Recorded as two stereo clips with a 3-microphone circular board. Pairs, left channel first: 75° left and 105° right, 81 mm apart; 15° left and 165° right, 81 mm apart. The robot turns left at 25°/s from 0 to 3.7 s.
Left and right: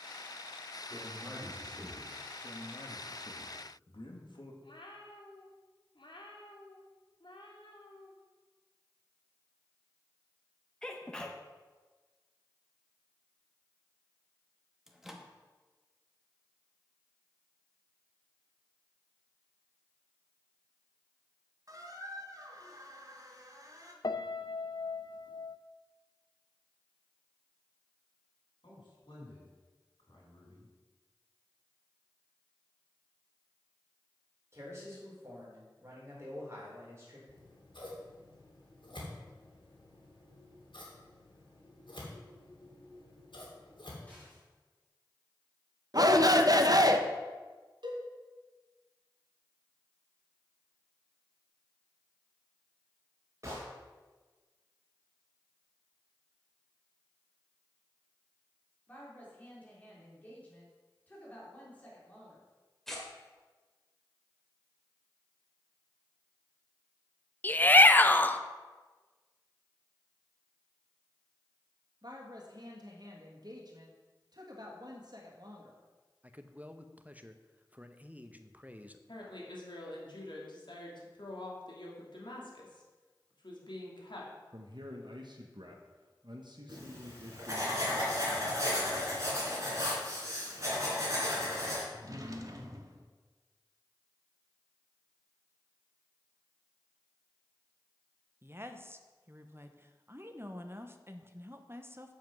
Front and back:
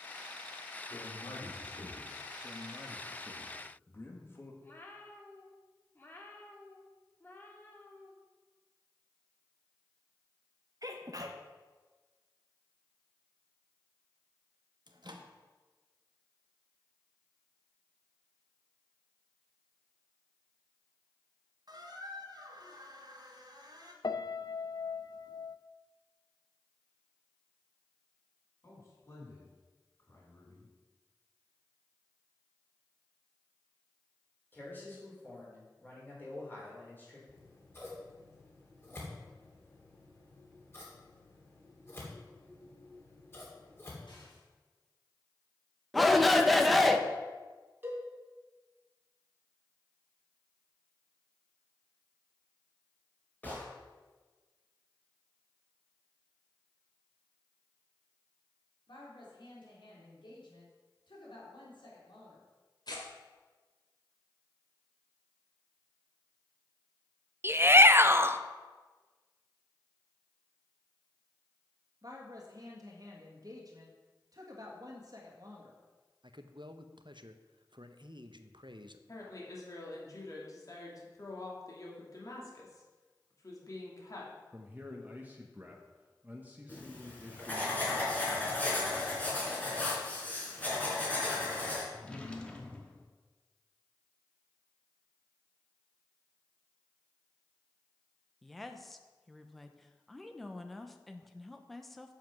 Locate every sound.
0.9 s a man speaking: 20° left, 4 m; by 2.2 s 15° right, 4 m
2.4 s a man speaking: 105° left, 1.8 m; by 4.5 s 75° left, 1.8 m
4.6 s a cat meowing: 80° left, 1.5 m
10.8 s a sneeze: 155° left, 0.8 m
14.9 s a microwave: 170° left, 1.0 m
21.7 s a squeak: 145° right, 1.7 m
24.0 s a piano: 45° left, 0.5 m
28.6 s a man speaking: 65° left, 5 m
34.5 s a man speaking: 50° right, 4 m
37.3 s scissors: 75° left, 3 m
44.1 s a rattle: straight ahead, 4 m
45.9 s a shout: 75° right, 0.9 m
47.8 s a cowbell: 105° right, 2.0 m
53.4 s a gunshot: 55° right, 4 m
58.9 s a woman speaking: 5° left, 3.5 m
62.9 s tearing paper: 10° right, 1.9 m
67.4 s a shout: 140° left, 0.6 m
72.0 s a woman speaking: 130° right, 1.7 m
76.2 s a man speaking: 175° right, 0.7 m
79.1 s a woman speaking: 60° left, 2.5 m
84.5 s a man speaking: 100° right, 0.9 m
86.7 s writing: 55° right, 3.5 m
91.9 s a drawer: 60° right, 1.1 m
98.4 s a woman speaking: 70° right, 0.7 m